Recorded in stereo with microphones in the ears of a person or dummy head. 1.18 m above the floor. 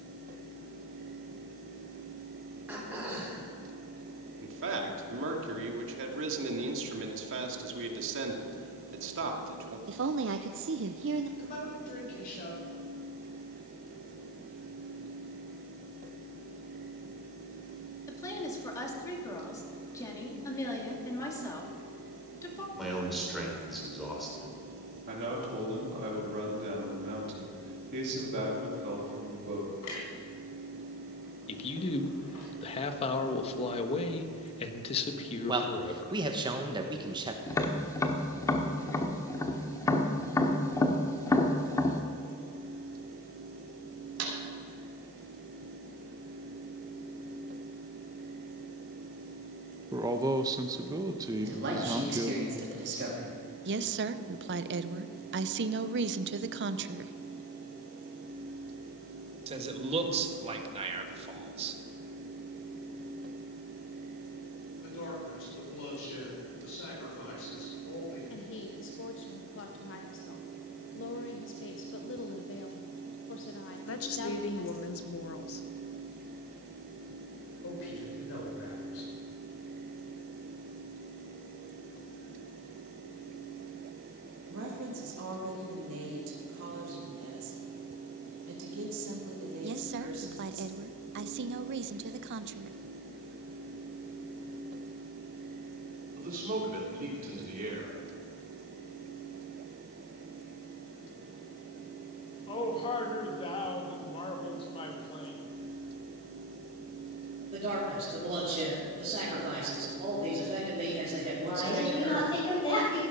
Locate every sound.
2.7 s throat clearing: 10° right (ahead or behind), 4 m
4.4 s a man speaking: 70° right (ahead or behind), 2 m
9.9 s a woman speaking: 60° right (ahead or behind), 0.6 m
11.4 s a woman speaking: 50° left (ahead or behind), 6 m
18.1 s a woman speaking: 20° left (ahead or behind), 2.5 m
22.8 s a man speaking: 5° left (ahead or behind), 4 m
25.1 s a man speaking: 55° right (ahead or behind), 2.5 m
29.8 s a clunk: 80° left, 4 m
31.5 s a man speaking: 35° left (ahead or behind), 1.3 m
35.5 s a man speaking: 25° right (ahead or behind), 1.3 m
37.5 s tapping: 20° left (ahead or behind), 1.1 m
44.2 s a clap: 90° right, 3 m
49.9 s a man speaking: 20° right (ahead or behind), 0.7 m
51.4 s a man speaking: 55° right (ahead or behind), 3 m
53.6 s a woman speaking: 55° right (ahead or behind), 0.7 m
59.5 s a man speaking: 35° right (ahead or behind), 1.6 m
64.8 s a man speaking: 70° left (ahead or behind), 4.5 m
68.3 s a woman speaking: 55° left (ahead or behind), 0.9 m
73.8 s a woman speaking: 65° left (ahead or behind), 1.2 m
77.6 s a man speaking: 85° left, 5.5 m
84.5 s a woman speaking: 70° right (ahead or behind), 1.8 m
89.6 s a woman speaking: 55° right (ahead or behind), 0.6 m
96.2 s a man speaking: 45° right (ahead or behind), 3 m
102.5 s a man speaking: 30° left (ahead or behind), 2 m
107.5 s a man speaking: 35° right (ahead or behind), 3 m
111.4 s a woman speaking: 25° left (ahead or behind), 5.5 m